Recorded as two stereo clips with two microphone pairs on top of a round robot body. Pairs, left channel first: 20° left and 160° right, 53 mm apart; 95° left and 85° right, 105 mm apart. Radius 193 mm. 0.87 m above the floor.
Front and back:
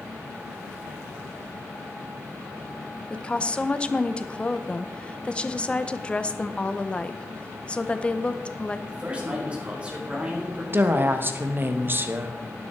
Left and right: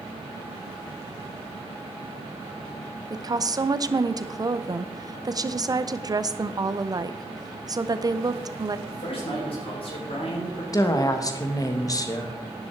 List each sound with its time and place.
3.1 s a woman speaking: 50° right, 0.9 m
8.9 s a man speaking: 130° left, 4 m
10.7 s a woman speaking: 155° left, 1.5 m